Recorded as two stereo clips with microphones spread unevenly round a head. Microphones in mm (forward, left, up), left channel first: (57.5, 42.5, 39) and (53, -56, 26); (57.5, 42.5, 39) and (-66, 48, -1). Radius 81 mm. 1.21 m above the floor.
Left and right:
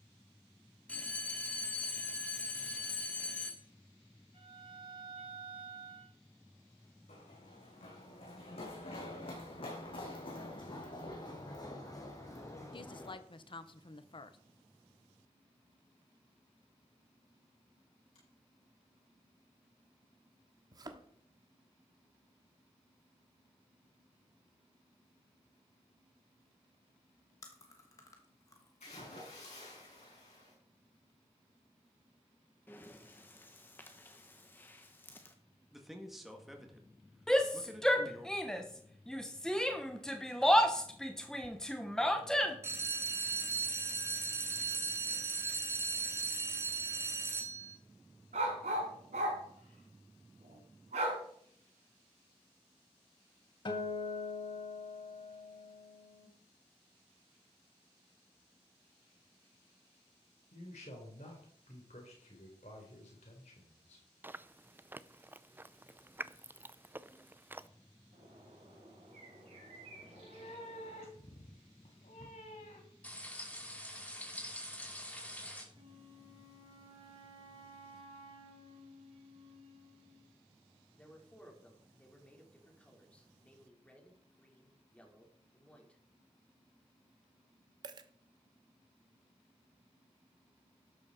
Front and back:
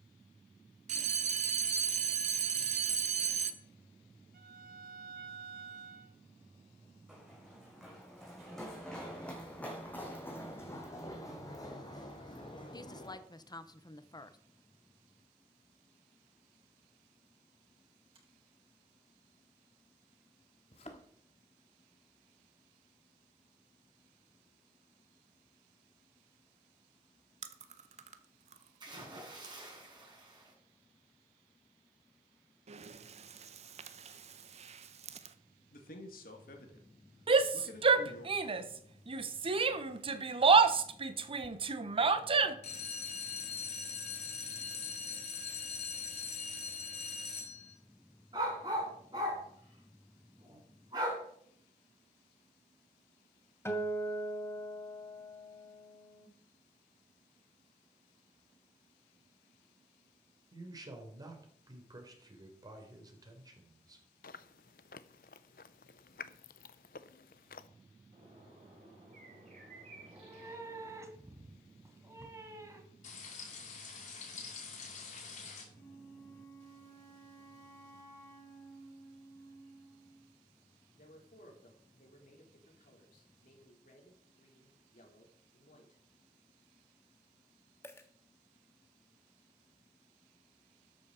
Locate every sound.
0.9 s a bell: 170° left, 1.2 m
4.3 s a violin: 155° right, 2.5 m
7.1 s running footsteps: 90° left, 5.5 m; by 13.2 s 30° left, 4 m
12.7 s a woman speaking: 60° left, 1.1 m
18.1 s a finger snap: 135° left, 7 m
20.7 s a thud: 45° right, 1.3 m
27.4 s chewing: 155° left, 1.1 m
28.8 s a splash: 125° left, 6.5 m
32.7 s breathing: 165° left, 1.0 m
35.7 s a man speaking: 5° right, 2.5 m
37.3 s a shout: 175° left, 1.2 m
42.6 s a bell: 30° right, 1.8 m
48.3 s a dog barking: 110° right, 3 m
53.6 s a guitar: 60° left, 2.5 m
60.5 s a man speaking: 120° left, 3.5 m
64.2 s chewing: 25° right, 0.6 m
68.1 s a bird: 130° right, 5 m
70.0 s a cat meowing: 105° left, 2.5 m
73.0 s frying: 10° left, 5.5 m
75.7 s a flute: 75° right, 3 m
81.0 s a man speaking: 10° left, 4 m
87.8 s a dropped coin: 55° right, 0.8 m